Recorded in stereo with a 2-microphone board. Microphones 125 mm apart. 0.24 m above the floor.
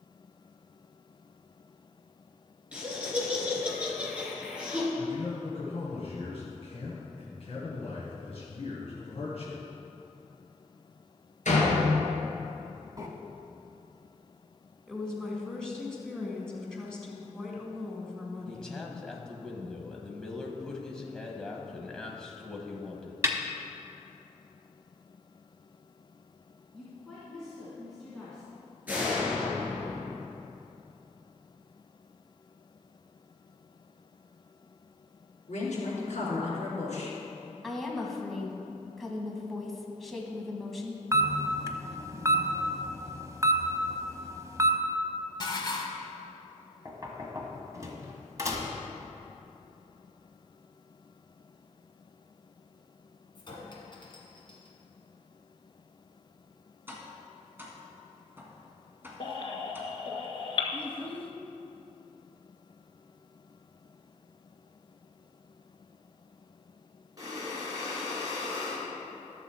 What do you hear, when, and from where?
2.7 s laughter: 10° right (ahead or behind), 3 m
5.0 s a man speaking: 55° left (ahead or behind), 2 m
11.4 s a door slam: 70° left (ahead or behind), 2.5 m
13.0 s breathing: 30° right (ahead or behind), 1.1 m
14.9 s a woman speaking: 5° left (ahead or behind), 2.0 m
18.5 s a man speaking: 5° left (ahead or behind), 1.4 m
23.2 s a snare drum: 25° right (ahead or behind), 0.9 m
26.7 s a woman speaking: 5° left (ahead or behind), 2.5 m
28.9 s a door slam: 15° right (ahead or behind), 3 m
35.5 s a woman speaking: 65° left (ahead or behind), 3 m
37.6 s a woman speaking: centre (ahead or behind), 1.6 m
41.1 s a camera shutter: 25° right (ahead or behind), 0.6 m
45.4 s dishes clattering: 35° left (ahead or behind), 1.1 m
46.9 s knocking: 25° right (ahead or behind), 1.4 m
53.4 s a clink: 40° left (ahead or behind), 1.7 m
56.9 s tapping: 15° right (ahead or behind), 1.7 m
59.2 s a baby crying: 40° left (ahead or behind), 1.4 m
60.7 s a child speaking: 10° left (ahead or behind), 0.9 m
67.2 s breathing: 30° right (ahead or behind), 3.5 m